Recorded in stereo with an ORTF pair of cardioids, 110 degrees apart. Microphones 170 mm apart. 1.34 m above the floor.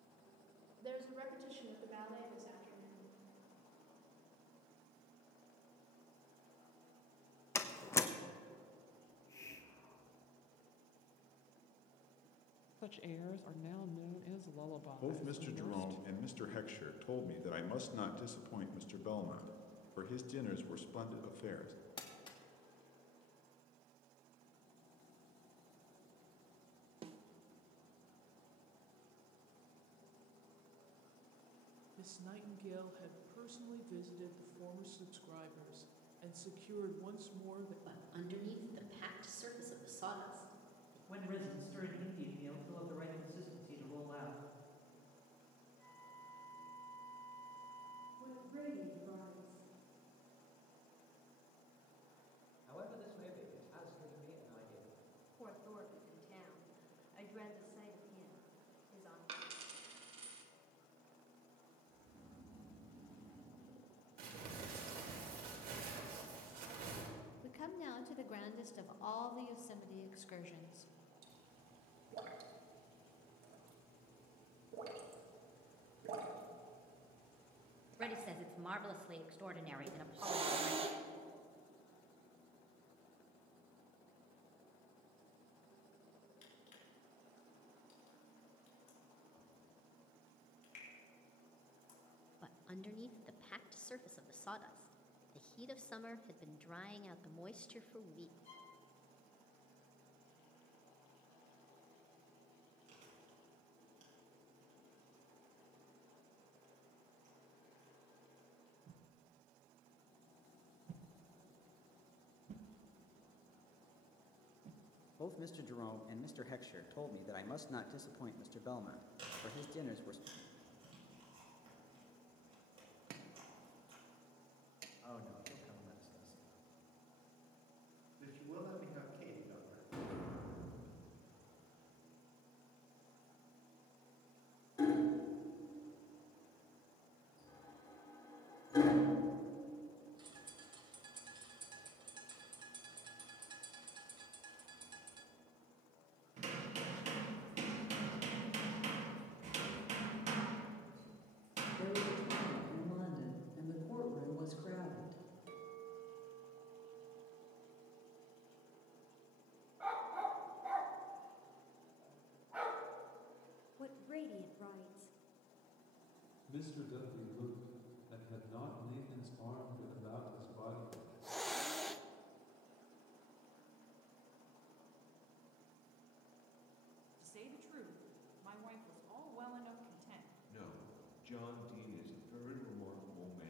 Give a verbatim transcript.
There is a repetition of the ballet this afternoon. Such airs are now known as lullabies. Both Mister Jerome and Mister Heckscher told me that I must not disappoint Mister Belmont, for his dinners were splendid affairs. Miss Nightingale had personally visited the former subscribers and secured once more the... But underneath the packed surface of the sawdust. When residents during an Indian meal still have the right consistency to roll out. What radiant rise. However this may be, it has given me an idea. Poor Thorpe is in town. I dread the sight of him. His honor. We come now to the grandest of all the Yosemite excursions. Freddie says it's marvelously extraordinary and appallingly. But underneath the packed surface of the sawdust, the heat of summer had been drying out the moisture for weeks. Both Mister Jerome and Mister Heckscher told me that I must not disappoint Mister Belmont, for his dinners were... Oh no, he'll come and let us go. If you will, let me have Katie, Doctor. There was a trial in London, and the courtroom was crowded. What radiant rides. Mister Duffy looked, and had not Nathan's arm been about his body. To say the truth, my wife was all well enough content. No, John Dean is a very remarkable man.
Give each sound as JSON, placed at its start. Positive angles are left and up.
{"t": 0.8, "sound": "a woman speaking", "azimuth_deg": -25, "distance_m": 1.5}
{"t": 7.5, "sound": "a door slam", "azimuth_deg": 15, "distance_m": 0.9}
{"t": 9.1, "sound": "a hiss", "azimuth_deg": 20, "distance_m": 1.2}
{"t": 12.8, "sound": "a woman speaking", "azimuth_deg": 45, "distance_m": 0.6}
{"t": 15.0, "sound": "a man speaking", "azimuth_deg": 55, "distance_m": 1.0}
{"t": 22.0, "sound": "crumpling", "azimuth_deg": 30, "distance_m": 1.7}
{"t": 27.0, "sound": "a snare drum", "azimuth_deg": -35, "distance_m": 0.6}
{"t": 32.0, "sound": "a woman speaking", "azimuth_deg": -60, "distance_m": 1.0}
{"t": 37.9, "sound": "a woman speaking", "azimuth_deg": -55, "distance_m": 2.5}
{"t": 41.1, "sound": "a man speaking", "azimuth_deg": 15, "distance_m": 3.0}
{"t": 45.8, "sound": "a flute", "azimuth_deg": 15, "distance_m": 2.5}
{"t": 48.2, "sound": "a woman speaking", "azimuth_deg": -40, "distance_m": 4.0}
{"t": 52.7, "sound": "a man speaking", "azimuth_deg": 10, "distance_m": 5.5}
{"t": 55.4, "sound": "a woman speaking", "azimuth_deg": 5, "distance_m": 3.0}
{"t": 59.3, "sound": "a dropped coin", "azimuth_deg": -40, "distance_m": 2.5}
{"t": 61.9, "sound": "snoring", "azimuth_deg": -25, "distance_m": 4.5}
{"t": 64.2, "sound": "crumpling", "azimuth_deg": -65, "distance_m": 3.0}
{"t": 67.4, "sound": "a woman speaking", "azimuth_deg": 50, "distance_m": 0.8}
{"t": 71.2, "sound": "a pop", "azimuth_deg": -70, "distance_m": 2.0}
{"t": 78.0, "sound": "a woman speaking", "azimuth_deg": -5, "distance_m": 1.5}
{"t": 79.9, "sound": "a hiss", "azimuth_deg": -35, "distance_m": 1.5}
{"t": 86.4, "sound": "crushing", "azimuth_deg": 50, "distance_m": 4.0}
{"t": 92.4, "sound": "a woman speaking", "azimuth_deg": 5, "distance_m": 0.7}
{"t": 98.5, "sound": "a violin", "azimuth_deg": 50, "distance_m": 4.0}
{"t": 102.9, "sound": "chewing", "azimuth_deg": -50, "distance_m": 4.0}
{"t": 108.9, "sound": "a whoosh", "azimuth_deg": -45, "distance_m": 1.0}
{"t": 115.2, "sound": "a man speaking", "azimuth_deg": 25, "distance_m": 0.8}
{"t": 119.2, "sound": "chewing", "azimuth_deg": -35, "distance_m": 5.0}
{"t": 123.1, "sound": "chopping", "azimuth_deg": -65, "distance_m": 1.3}
{"t": 125.0, "sound": "a man speaking", "azimuth_deg": 10, "distance_m": 2.5}
{"t": 128.2, "sound": "a man speaking", "azimuth_deg": -60, "distance_m": 4.0}
{"t": 129.9, "sound": "an explosion", "azimuth_deg": 0, "distance_m": 5.0}
{"t": 134.8, "sound": "hammering", "azimuth_deg": 25, "distance_m": 2.5}
{"t": 140.2, "sound": "a bird", "azimuth_deg": -30, "distance_m": 1.3}
{"t": 146.4, "sound": "hammering", "azimuth_deg": -45, "distance_m": 2.0}
{"t": 151.8, "sound": "a woman speaking", "azimuth_deg": 25, "distance_m": 4.0}
{"t": 155.5, "sound": "a clink", "azimuth_deg": -55, "distance_m": 0.9}
{"t": 159.8, "sound": "a dog barking", "azimuth_deg": -10, "distance_m": 3.0}
{"t": 163.8, "sound": "a woman speaking", "azimuth_deg": 40, "distance_m": 0.9}
{"t": 166.5, "sound": "a man speaking", "azimuth_deg": 35, "distance_m": 4.0}
{"t": 170.9, "sound": "a hiss", "azimuth_deg": 0, "distance_m": 0.7}
{"t": 177.2, "sound": "a woman speaking", "azimuth_deg": -45, "distance_m": 1.6}
{"t": 180.5, "sound": "a man speaking", "azimuth_deg": 40, "distance_m": 2.5}